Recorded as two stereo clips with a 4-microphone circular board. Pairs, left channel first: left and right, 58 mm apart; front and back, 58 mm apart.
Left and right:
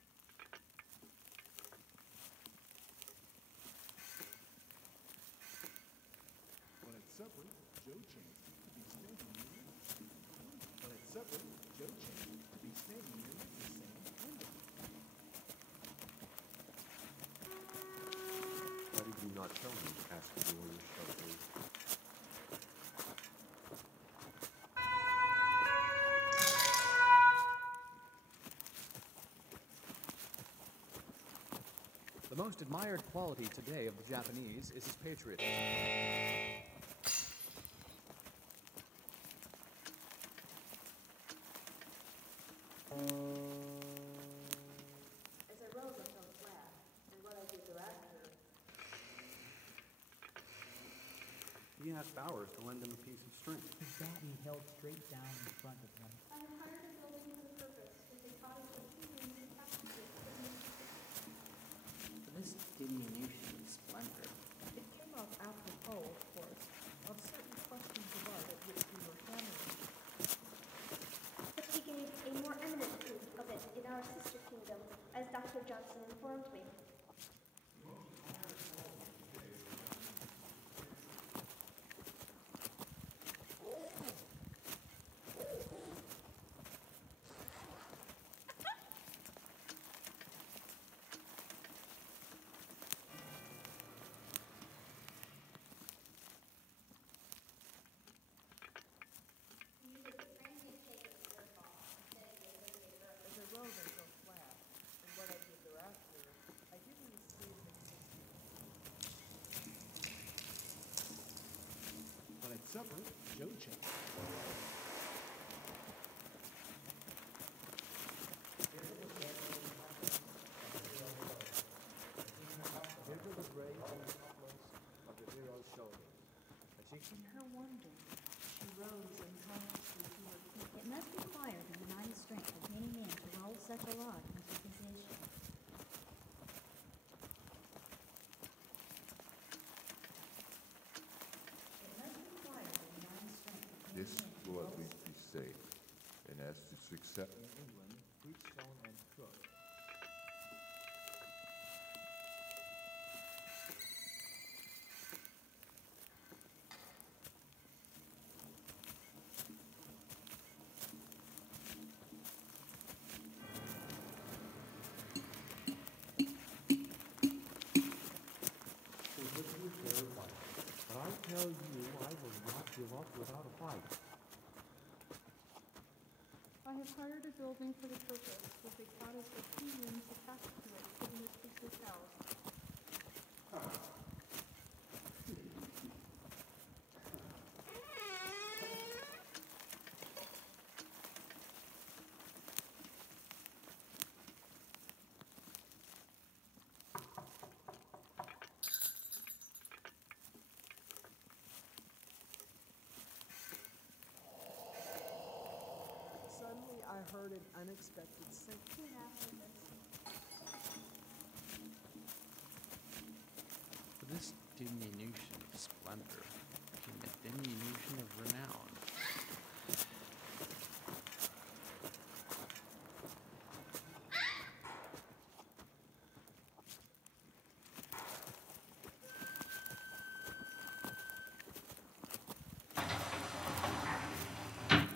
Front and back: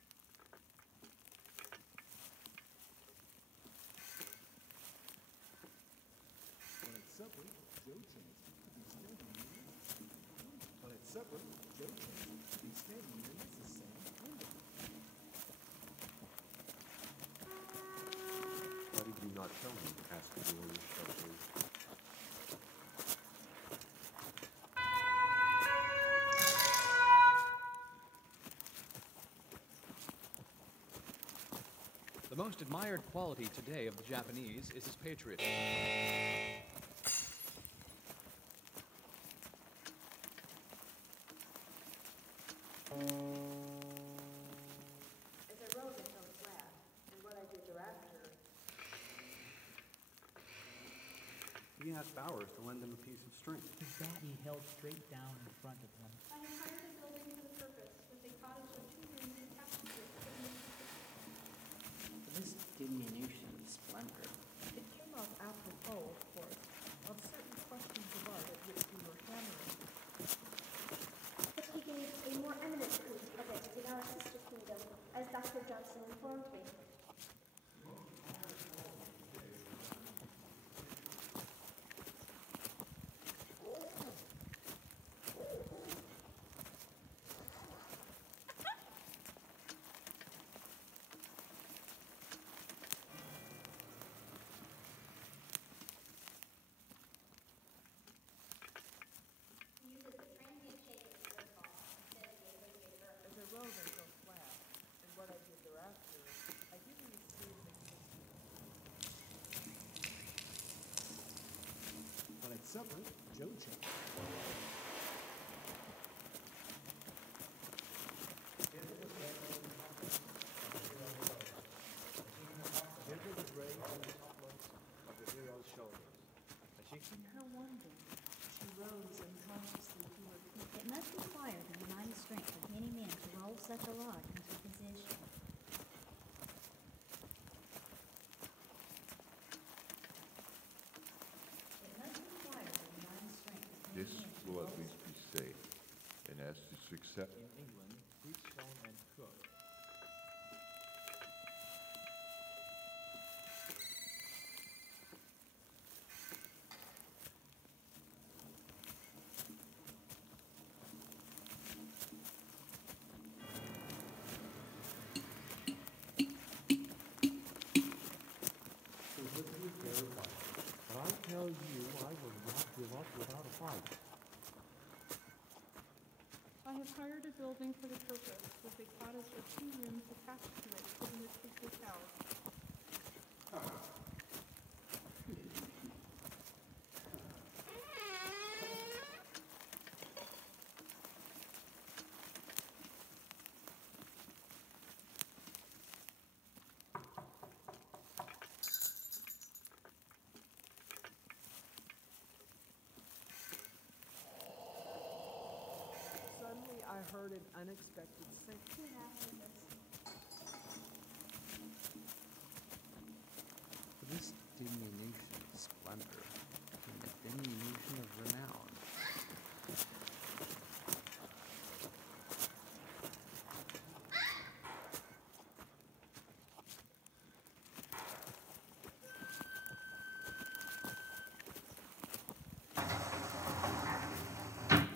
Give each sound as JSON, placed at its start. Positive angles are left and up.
{"t": 6.8, "sound": "a man speaking", "azimuth_deg": 20, "distance_m": 1.6}
{"t": 10.8, "sound": "a man speaking", "azimuth_deg": 160, "distance_m": 2.5}
{"t": 17.5, "sound": "a trumpet", "azimuth_deg": 130, "distance_m": 4.0}
{"t": 18.9, "sound": "a man speaking", "azimuth_deg": -45, "distance_m": 1.4}
{"t": 24.8, "sound": "a siren", "azimuth_deg": -115, "distance_m": 4.0}
{"t": 26.3, "sound": "crushing", "azimuth_deg": 170, "distance_m": 7.0}
{"t": 32.3, "sound": "a man speaking", "azimuth_deg": -70, "distance_m": 0.6}
{"t": 35.4, "sound": "a buzzer", "azimuth_deg": 100, "distance_m": 1.1}
{"t": 37.0, "sound": "breaking glass", "azimuth_deg": -30, "distance_m": 1.5}
{"t": 42.9, "sound": "a guitar", "azimuth_deg": 130, "distance_m": 3.5}
{"t": 45.5, "sound": "a woman speaking", "azimuth_deg": -75, "distance_m": 4.0}
{"t": 48.6, "sound": "a blender", "azimuth_deg": -105, "distance_m": 5.5}
{"t": 51.8, "sound": "a man speaking", "azimuth_deg": -45, "distance_m": 1.3}
{"t": 53.8, "sound": "a man speaking", "azimuth_deg": 80, "distance_m": 1.1}
{"t": 56.3, "sound": "a woman speaking", "azimuth_deg": -105, "distance_m": 4.5}
{"t": 59.9, "sound": "a splash", "azimuth_deg": -85, "distance_m": 4.0}
{"t": 62.3, "sound": "a man speaking", "azimuth_deg": 135, "distance_m": 2.5}
{"t": 64.8, "sound": "a woman speaking", "azimuth_deg": 50, "distance_m": 1.7}
{"t": 71.6, "sound": "a woman speaking", "azimuth_deg": 160, "distance_m": 3.0}
{"t": 77.8, "sound": "a man speaking", "azimuth_deg": -40, "distance_m": 9.5}
{"t": 83.6, "sound": "a zipper", "azimuth_deg": -5, "distance_m": 0.6}
{"t": 88.5, "sound": "a giggle", "azimuth_deg": 45, "distance_m": 0.8}
{"t": 93.0, "sound": "a chime", "azimuth_deg": 175, "distance_m": 6.5}
{"t": 99.8, "sound": "a woman speaking", "azimuth_deg": -60, "distance_m": 6.0}
{"t": 103.2, "sound": "a woman speaking", "azimuth_deg": 50, "distance_m": 1.8}
{"t": 107.3, "sound": "dripping", "azimuth_deg": -100, "distance_m": 4.0}
{"t": 112.4, "sound": "a man speaking", "azimuth_deg": 20, "distance_m": 1.3}
{"t": 113.8, "sound": "a splash", "azimuth_deg": -110, "distance_m": 9.0}
{"t": 118.7, "sound": "a man speaking", "azimuth_deg": -70, "distance_m": 8.5}
{"t": 123.0, "sound": "a man speaking", "azimuth_deg": -105, "distance_m": 1.7}
{"t": 127.1, "sound": "a woman speaking", "azimuth_deg": -160, "distance_m": 2.5}
{"t": 130.7, "sound": "a woman speaking", "azimuth_deg": 135, "distance_m": 1.6}
{"t": 141.8, "sound": "a woman speaking", "azimuth_deg": -130, "distance_m": 7.5}
{"t": 143.9, "sound": "a man speaking", "azimuth_deg": 120, "distance_m": 1.0}
{"t": 147.4, "sound": "a man speaking", "azimuth_deg": 70, "distance_m": 1.1}
{"t": 149.5, "sound": "a violin", "azimuth_deg": -170, "distance_m": 3.0}
{"t": 153.8, "sound": "a ringtone", "azimuth_deg": 135, "distance_m": 3.0}
{"t": 156.7, "sound": "a clap", "azimuth_deg": -170, "distance_m": 9.5}
{"t": 163.3, "sound": "a chime", "azimuth_deg": -75, "distance_m": 10.0}
{"t": 165.2, "sound": "tapping", "azimuth_deg": -85, "distance_m": 0.6}
{"t": 169.1, "sound": "a man speaking", "azimuth_deg": -140, "distance_m": 3.0}
{"t": 170.9, "sound": "a man speaking", "azimuth_deg": 155, "distance_m": 1.2}
{"t": 176.7, "sound": "a woman speaking", "azimuth_deg": 120, "distance_m": 1.9}
{"t": 183.5, "sound": "laughter", "azimuth_deg": -120, "distance_m": 3.5}
{"t": 187.7, "sound": "a squeak", "azimuth_deg": 130, "distance_m": 1.0}
{"t": 190.0, "sound": "a dropped coin", "azimuth_deg": 45, "distance_m": 1.9}
{"t": 196.9, "sound": "knocking", "azimuth_deg": 45, "distance_m": 1.2}
{"t": 198.6, "sound": "a bell", "azimuth_deg": -25, "distance_m": 0.7}
{"t": 204.1, "sound": "breathing", "azimuth_deg": -110, "distance_m": 7.0}
{"t": 206.3, "sound": "a woman speaking", "azimuth_deg": 65, "distance_m": 0.8}
{"t": 208.7, "sound": "a woman speaking", "azimuth_deg": 165, "distance_m": 3.0}
{"t": 210.1, "sound": "a doorbell", "azimuth_deg": 30, "distance_m": 1.7}
{"t": 214.0, "sound": "a man speaking", "azimuth_deg": 0, "distance_m": 0.6}
{"t": 219.0, "sound": "a bird", "azimuth_deg": 165, "distance_m": 0.9}
{"t": 224.6, "sound": "a gunshot", "azimuth_deg": 135, "distance_m": 4.0}
{"t": 229.0, "sound": "a flute", "azimuth_deg": -130, "distance_m": 3.0}
{"t": 232.8, "sound": "a sliding door", "azimuth_deg": -170, "distance_m": 0.7}